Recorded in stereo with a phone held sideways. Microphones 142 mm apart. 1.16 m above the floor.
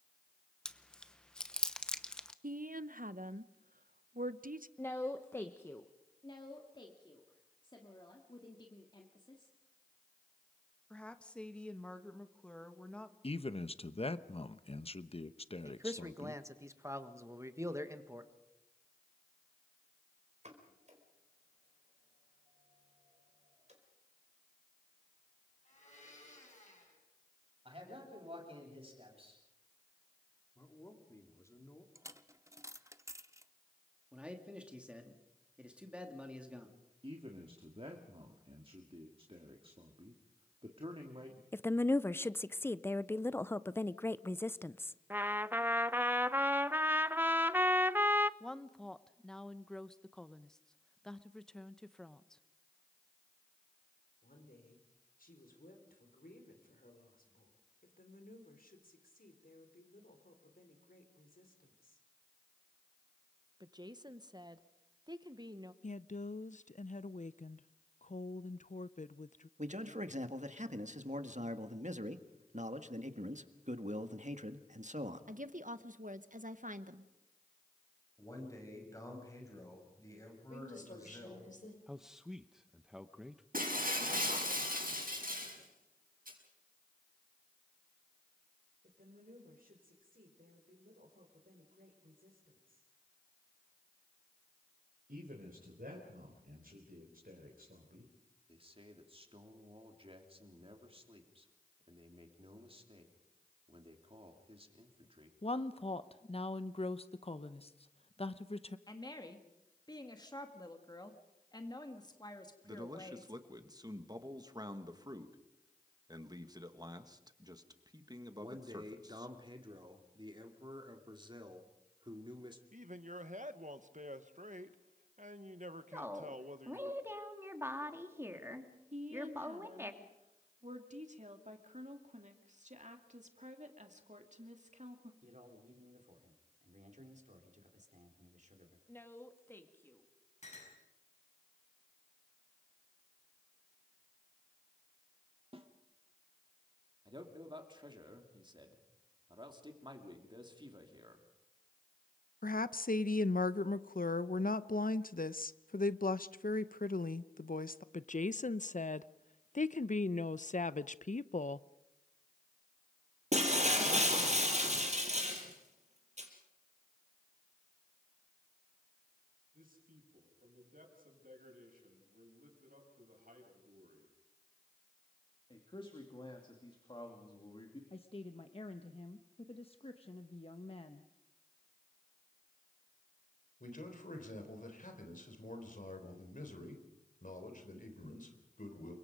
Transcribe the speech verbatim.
He and Helen were det- No, thank you. No, thank you, said Marilla with indignant emphasis. Perhaps Sadie and Margaret McClure were not... Even as to that, Mum, answered the ecstatic A cursory Slumpy. glance at these problems will reveal their import. I have not been walking in his steps. What woke me was a note. When I had finished, he said, "It is too bad the money is gone." Even as to that, Mum, answered the ecstatic Slumpy. The turning might... If the maneuver should succeed, there would be little hope of any great resistance. One thought now engrossed the colonists, that of return to France. One day, she was willing to agree even for her lost boat. If the maneuver should succeed, there would be little hope of any great resistance. But Jason said, they can be no... He had dozed and had awakened, cold and torpid with... We judge, for example, that happiness is more desirable than misery, knowledge than ignorance, goodwill than hatred, and so on. I give the author's words as I find them. One day, Dom Pedro, the emperor of Brazil... How sweet and how grateful. If the maneuver should succeed, there would be little hope of any great resistance. Even as to that, Mum, answered the ecstatic Slumpy. They say that Stonewall Jackson never sleeps, and they make no mistake when they call his infantry. One thought now engrossed the colonists, that of return. And Mary, being a sharp little girl, and knowing the squire's queer The delicious ways, liquid soon bubbles round the fruit, and leaves it at last just peeping above One its day, surface. Dom Pedro, the emperor of Brazil, who knew Miss... Even your head won't stay up straight, and you never can oh, tell whether you... Lay down your body here. He your bow in there. Were detailed by Colonel Quinnox to act as private escort to Miss Calhoun. He had all the evening before him, and re-entering the store, he took up a stand near the sugar river. No, thank you. I don't know about treasure, he said, but I'll stake my wig there's fever here. Perhaps Sadie and Margaret McClure were not blind to this, for they blushed very prettily, the boys thought. But Jason said, they can be no savage people. This people, from the depths of degradation, were lifted up to the height of glory. A cursory glance at these problems will reveal... I stated my errand to him with a description of the young men. We judge, for example, that happiness is more desirable than misery, knowledge than ignorance, goodwill.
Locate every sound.
0.7 s chewing: 5° left (ahead or behind), 1.0 m
2.4 s a woman speaking: 75° right (ahead or behind), 0.8 m
4.8 s a woman speaking: 15° left (ahead or behind), 1.1 m
6.2 s a woman speaking: 30° left (ahead or behind), 2 m
10.9 s a woman speaking: 5° left (ahead or behind), 1.6 m
13.2 s a man speaking: 45° left (ahead or behind), 0.9 m
15.7 s a man speaking: 20° right (ahead or behind), 1.5 m
20.4 s a pop: 55° right (ahead or behind), 4.5 m
25.6 s a blender: 55° left (ahead or behind), 6.5 m
27.6 s a man speaking: 40° right (ahead or behind), 8.5 m
30.6 s a man speaking: 20° left (ahead or behind), 3 m
31.9 s a dropped coin: 20° right (ahead or behind), 0.8 m
34.1 s a man speaking: 10° right (ahead or behind), 2.5 m
37.0 s a man speaking: 40° right (ahead or behind), 1.9 m
41.5 s a woman speaking: 15° left (ahead or behind), 0.6 m
45.1 s a trumpet: 15° right (ahead or behind), 0.5 m
48.4 s a woman speaking: 5° left (ahead or behind), 0.9 m
54.2 s a woman speaking: 85° left, 4.5 m
57.8 s a woman speaking: 85° left, 3.5 m
63.6 s a woman speaking: 30° right (ahead or behind), 1.0 m
65.8 s a woman speaking: 60° left (ahead or behind), 0.6 m
69.6 s a man speaking: 55° right (ahead or behind), 1.5 m
75.3 s a woman speaking: 65° right (ahead or behind), 1.2 m
78.2 s a man speaking: 20° left (ahead or behind), 7 m
80.5 s a woman speaking: 65° left (ahead or behind), 6 m
81.9 s a man speaking: 5° right (ahead or behind), 0.8 m
83.5 s breaking glass: 80° right, 6.5 m
88.8 s a woman speaking: 80° right, 4.5 m
95.1 s a man speaking: 85° right, 4 m
98.5 s a man speaking: 40° right (ahead or behind), 3 m
105.4 s a woman speaking: 45° left (ahead or behind), 1.1 m
108.9 s a woman speaking: 30° left (ahead or behind), 1.8 m
112.6 s a man speaking: 25° right (ahead or behind), 1.8 m
118.3 s a man speaking: 35° right (ahead or behind), 2.5 m
122.7 s a man speaking: 60° right (ahead or behind), 1.4 m
125.9 s a woman speaking: 15° right (ahead or behind), 2.5 m
128.9 s a woman speaking: 55° right (ahead or behind), 2.5 m
135.2 s a man speaking: 55° right (ahead or behind), 4 m
138.9 s a woman speaking: 15° left (ahead or behind), 1.9 m
140.4 s a clink: 50° left (ahead or behind), 7 m
145.5 s a snare drum: 40° right (ahead or behind), 2.0 m
147.1 s a man speaking: 35° right (ahead or behind), 2.5 m
152.4 s a woman speaking: 80° left, 0.8 m
157.9 s a woman speaking: 60° left (ahead or behind), 0.6 m
163.3 s breaking glass: 50° right (ahead or behind), 4 m
169.5 s a man speaking: 80° right, 6.5 m
175.5 s a man speaking: 35° left (ahead or behind), 2.5 m
177.9 s a woman speaking: 40° left (ahead or behind), 1.0 m
183.6 s a man speaking: 65° left (ahead or behind), 4 m